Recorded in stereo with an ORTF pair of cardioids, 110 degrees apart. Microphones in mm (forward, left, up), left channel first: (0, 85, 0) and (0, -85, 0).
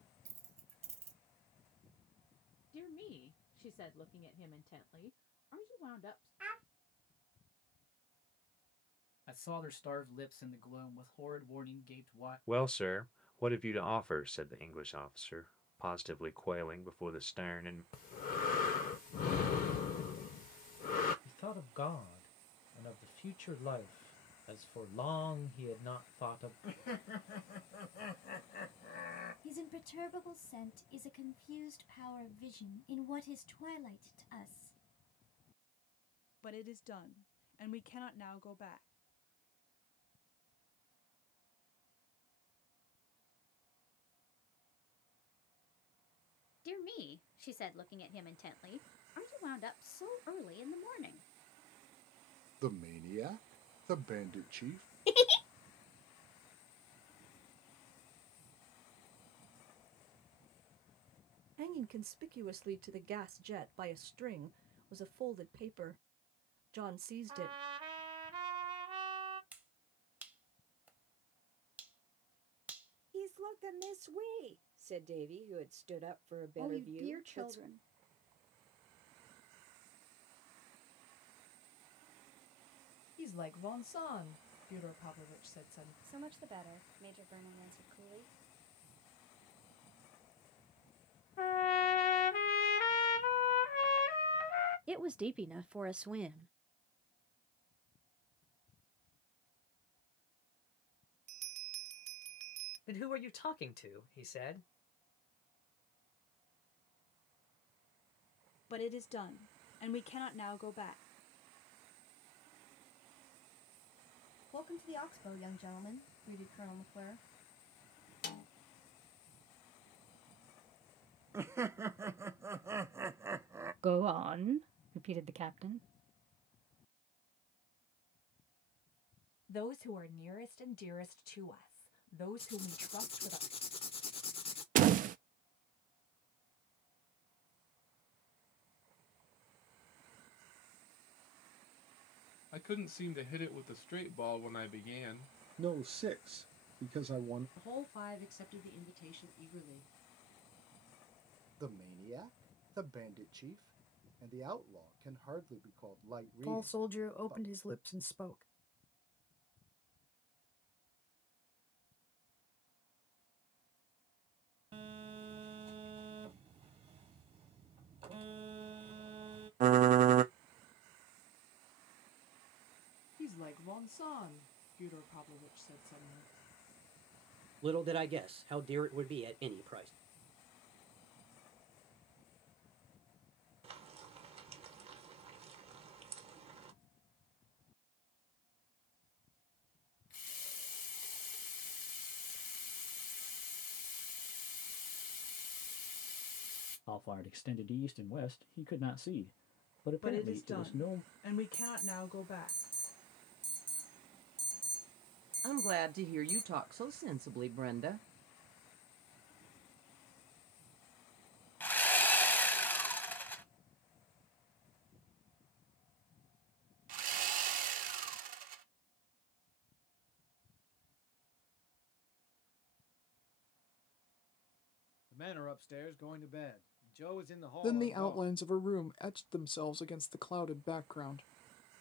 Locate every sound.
0.2 s keys jangling: 40° right, 1.3 m
2.7 s a woman speaking: 55° left, 0.8 m
6.4 s a child speaking: 5° right, 0.9 m
9.3 s a man speaking: 60° left, 1.2 m
12.5 s a man speaking: 5° left, 0.7 m
17.9 s breathing: 55° left, 0.9 m
21.2 s a man speaking: 50° left, 1.0 m
26.6 s laughter: 70° left, 1.4 m
29.4 s a woman speaking: 70° left, 1.5 m
36.4 s a woman speaking: 55° left, 0.6 m
46.6 s a woman speaking: 60° left, 0.8 m
52.6 s a man speaking: 65° right, 0.8 m
55.1 s a giggle: 40° left, 0.5 m
61.6 s a woman speaking: 70° right, 0.9 m
67.3 s a trumpet: 30° right, 1.2 m
69.5 s a finger snap: 10° right, 0.9 m
73.1 s a woman speaking: 40° right, 0.9 m
76.6 s a woman speaking: 45° right, 0.9 m
83.2 s a woman speaking: 65° left, 1.2 m
86.0 s a woman speaking: 30° right, 1.2 m
91.4 s a trumpet: 60° left, 0.9 m
94.9 s a woman speaking: 5° right, 0.6 m
101.3 s a bell: 40° right, 0.5 m
102.9 s a man speaking: 70° left, 1.2 m
108.7 s a woman speaking: 40° left, 0.7 m
114.5 s a woman speaking: 40° left, 1.0 m
118.2 s a snare drum: 65° left, 1.4 m
121.3 s laughter: 15° right, 0.6 m
123.8 s a woman speaking: 45° right, 0.6 m
129.5 s a woman speaking: 65° left, 1.4 m
132.4 s writing: 35° left, 0.8 m
134.8 s a door slam: 55° right, 0.5 m
142.5 s a man speaking: 60° left, 1.2 m
145.6 s a man speaking: 35° right, 0.7 m
147.6 s a woman speaking: 70° left, 1.5 m
151.6 s a man speaking: 25° right, 0.9 m
156.4 s a man speaking: 10° left, 0.8 m
164.7 s a phone buzzing: 35° right, 1.3 m
169.6 s typing on a keyboard: 50° right, 0.5 m
173.2 s a woman speaking: 65° left, 1.5 m
177.6 s a man speaking: 35° right, 0.9 m
183.6 s frying: 35° right, 1.0 m
190.1 s a running tap: 60° left, 1.2 m
196.9 s a man speaking: 65° left, 0.6 m
200.0 s a woman speaking: 70° left, 1.2 m
201.5 s an alarm: 30° right, 1.1 m
205.4 s a woman speaking: 65° right, 0.6 m
211.6 s sawing: 10° left, 0.9 m
216.9 s sawing: 55° right, 0.8 m
225.1 s a man speaking: 70° left, 0.7 m
227.6 s a woman speaking: 30° left, 0.6 m